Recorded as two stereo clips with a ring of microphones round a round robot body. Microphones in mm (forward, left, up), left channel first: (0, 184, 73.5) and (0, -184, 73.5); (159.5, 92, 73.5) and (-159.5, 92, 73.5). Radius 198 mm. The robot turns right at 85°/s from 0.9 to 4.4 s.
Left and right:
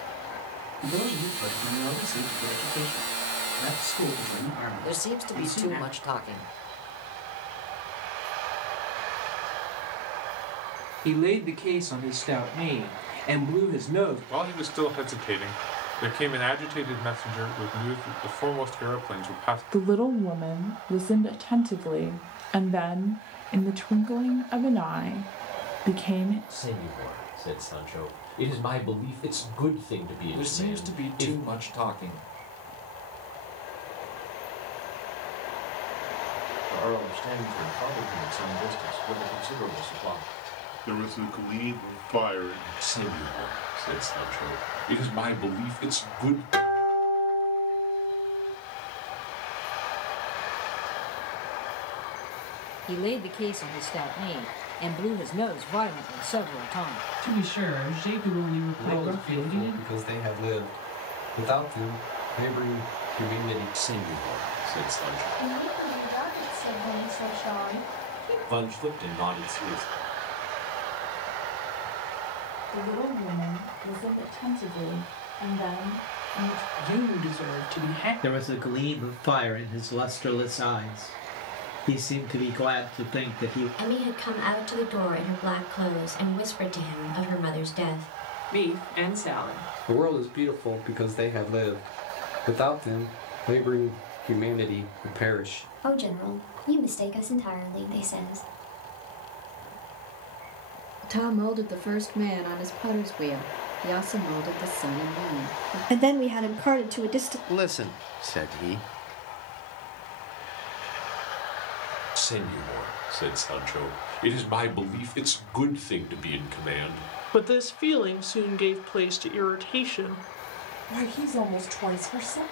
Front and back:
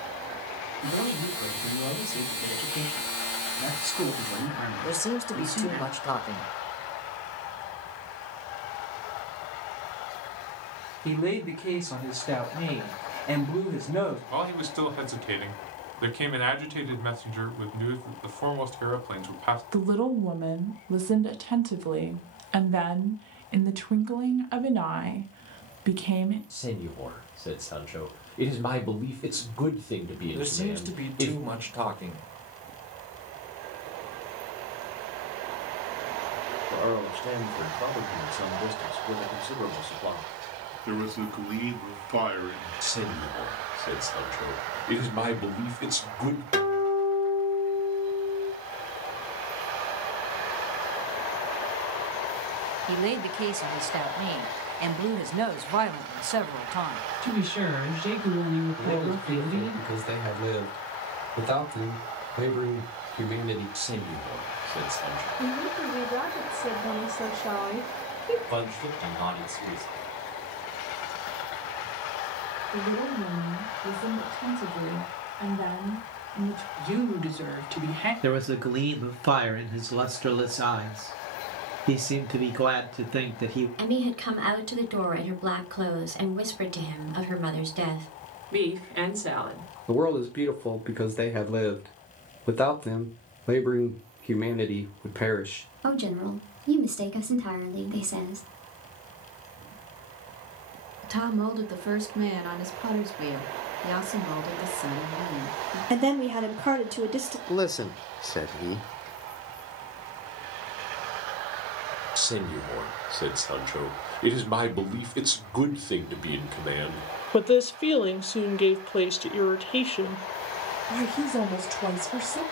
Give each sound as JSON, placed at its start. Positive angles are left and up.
{"t": 0.8, "sound": "a man speaking", "azimuth_deg": -165, "distance_m": 2.5}
{"t": 4.8, "sound": "a man speaking", "azimuth_deg": 85, "distance_m": 0.9}
{"t": 11.1, "sound": "a woman speaking", "azimuth_deg": -80, "distance_m": 1.0}
{"t": 14.3, "sound": "a man speaking", "azimuth_deg": 180, "distance_m": 1.2}
{"t": 19.7, "sound": "a woman speaking", "azimuth_deg": -175, "distance_m": 0.9}
{"t": 26.5, "sound": "a man speaking", "azimuth_deg": 80, "distance_m": 1.1}
{"t": 30.3, "sound": "a man speaking", "azimuth_deg": 95, "distance_m": 1.7}
{"t": 36.7, "sound": "a man speaking", "azimuth_deg": 110, "distance_m": 2.0}
{"t": 40.9, "sound": "a man speaking", "azimuth_deg": 130, "distance_m": 1.6}
{"t": 42.8, "sound": "a man speaking", "azimuth_deg": 100, "distance_m": 2.5}
{"t": 46.5, "sound": "a guitar", "azimuth_deg": 115, "distance_m": 3.0}
{"t": 52.9, "sound": "a woman speaking", "azimuth_deg": 165, "distance_m": 0.7}
{"t": 57.2, "sound": "a woman speaking", "azimuth_deg": 120, "distance_m": 4.0}
{"t": 58.8, "sound": "a man speaking", "azimuth_deg": 105, "distance_m": 3.5}
{"t": 63.8, "sound": "a man speaking", "azimuth_deg": -115, "distance_m": 1.0}
{"t": 65.4, "sound": "a woman speaking", "azimuth_deg": 90, "distance_m": 3.5}
{"t": 68.5, "sound": "a man speaking", "azimuth_deg": -130, "distance_m": 1.7}
{"t": 72.7, "sound": "a woman speaking", "azimuth_deg": 125, "distance_m": 2.0}
{"t": 76.8, "sound": "a woman speaking", "azimuth_deg": 125, "distance_m": 2.0}
{"t": 78.2, "sound": "a man speaking", "azimuth_deg": 145, "distance_m": 0.8}
{"t": 83.8, "sound": "a woman speaking", "azimuth_deg": 135, "distance_m": 2.0}
{"t": 88.5, "sound": "a woman speaking", "azimuth_deg": 125, "distance_m": 2.0}
{"t": 89.9, "sound": "a man speaking", "azimuth_deg": 85, "distance_m": 0.8}
{"t": 95.8, "sound": "a woman speaking", "azimuth_deg": 130, "distance_m": 2.5}
{"t": 101.0, "sound": "a woman speaking", "azimuth_deg": -150, "distance_m": 1.1}
{"t": 105.9, "sound": "a woman speaking", "azimuth_deg": -135, "distance_m": 0.6}
{"t": 107.5, "sound": "a man speaking", "azimuth_deg": 80, "distance_m": 0.6}
{"t": 112.2, "sound": "a man speaking", "azimuth_deg": 105, "distance_m": 1.4}
{"t": 117.3, "sound": "a woman speaking", "azimuth_deg": 70, "distance_m": 0.7}
{"t": 120.9, "sound": "a woman speaking", "azimuth_deg": 90, "distance_m": 3.5}